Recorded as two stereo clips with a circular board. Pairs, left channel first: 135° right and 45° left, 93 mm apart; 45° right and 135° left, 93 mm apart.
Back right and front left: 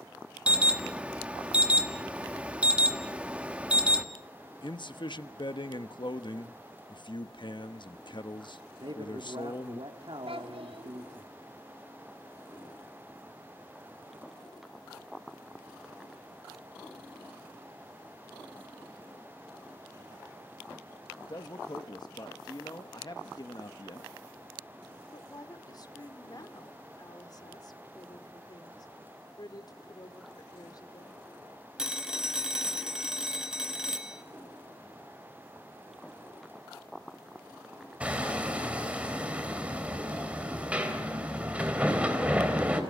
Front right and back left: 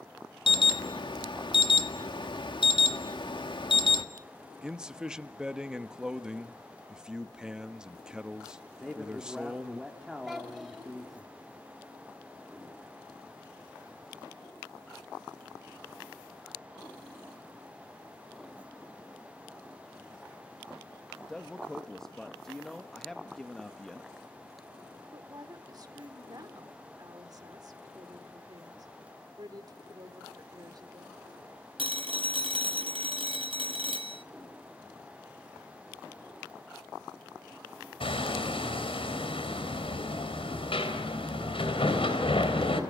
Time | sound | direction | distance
0.5 | an alarm | 30° right | 1.7 m
4.6 | a man speaking | 145° right | 1.1 m
8.8 | a man speaking | 45° left | 2.5 m
10.3 | a child speaking | 50° left | 3 m
21.2 | a man speaking | 125° right | 1.3 m
25.1 | a woman speaking | straight behind | 1.9 m
31.8 | a phone ringing | 130° left | 1.1 m
38.0 | hammering | 30° right | 4 m